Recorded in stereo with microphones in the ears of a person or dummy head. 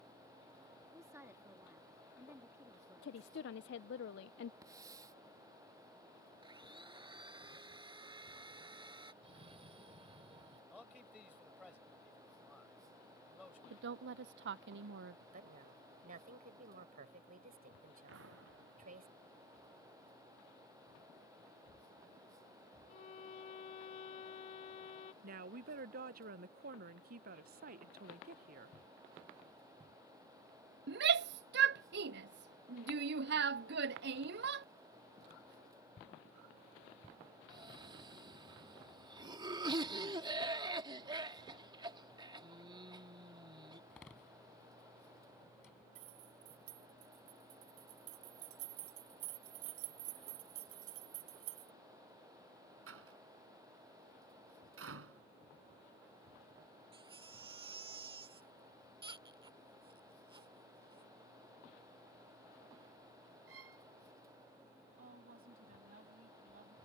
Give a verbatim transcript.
was silent for a while, and then the kitty stood. Teddy stood on his head literally, and... I'll keep these for the present. But don't let us talk anymore. But no, nothing could be more perfectly distinct than John. Trace... Now, we better dodge around the corner and keep out of sight until we get here. Mister Penis, do you have good aim?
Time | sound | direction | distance
0.9 | a woman speaking | 20° right (ahead or behind) | ?
3.0 | a woman speaking | 80° left | ?
4.6 | a hiss | 15° right (ahead or behind) | ?
6.4 | a blender | 35° right (ahead or behind) | ?
9.2 | a cough | 25° right (ahead or behind) | ?
10.7 | a man speaking | 10° left (ahead or behind) | ?
13.7 | a woman speaking | 65° right (ahead or behind) | ?
15.3 | a woman speaking | 50° right (ahead or behind) | ?
18.1 | an explosion | 85° right | ?
22.9 | a violin | 50° left (ahead or behind) | ?
25.2 | a woman speaking | 55° right (ahead or behind) | ?
30.9 | a shout | 55° right (ahead or behind) | ?
37.5 | a cough | 20° right (ahead or behind) | ?
43.9 | a door slam | 15° left (ahead or behind) | ?
46.0 | keys jangling | 75° right (ahead or behind) | ?
52.9 | a door slam | 80° right | ?
56.9 | a baby crying | 30° right (ahead or behind) | ?
63.5 | a violin | 85° right | ?
65.0 | a woman speaking | 50° right (ahead or behind) | ?